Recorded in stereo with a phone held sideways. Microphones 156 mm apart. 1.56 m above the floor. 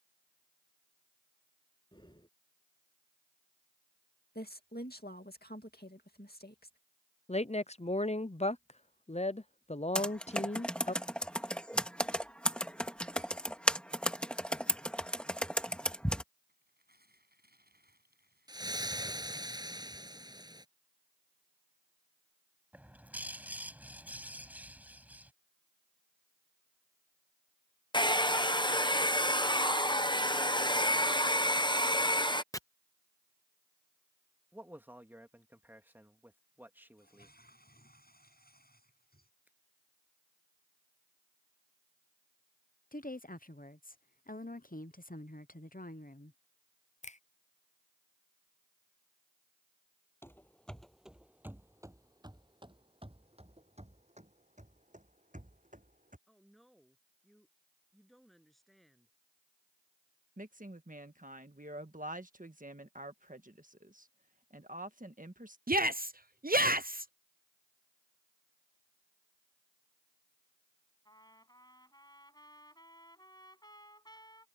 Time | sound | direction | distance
1.9 | breathing | 30° left (ahead or behind) | ?
4.3 | a woman speaking | 85° left | ?
7.3 | a woman speaking | 45° left (ahead or behind) | ?
9.9 | typing on a keyboard | 5° left (ahead or behind) | ?
16.5 | tearing paper | 80° right | ?
18.5 | a splash | 25° right (ahead or behind) | ?
22.7 | a bird | 10° right (ahead or behind) | ?
27.9 | a hair dryer | 30° left (ahead or behind) | ?
32.5 | chopping | 20° left (ahead or behind) | ?
34.5 | a man speaking | 10° right (ahead or behind) | ?
37.0 | a toilet flushing | 80° left | ?
39.5 | a finger snap | 10° right (ahead or behind) | ?
42.9 | a woman speaking | 65° left (ahead or behind) | ?
47.0 | a finger snap | 50° left (ahead or behind) | ?
50.2 | running footsteps | 15° left (ahead or behind) | ?
56.3 | a woman speaking | centre (ahead or behind) | ?
60.4 | a woman speaking | 60° right (ahead or behind) | ?
65.7 | a shout | 70° right (ahead or behind) | ?
71.0 | a trumpet | 25° left (ahead or behind) | ?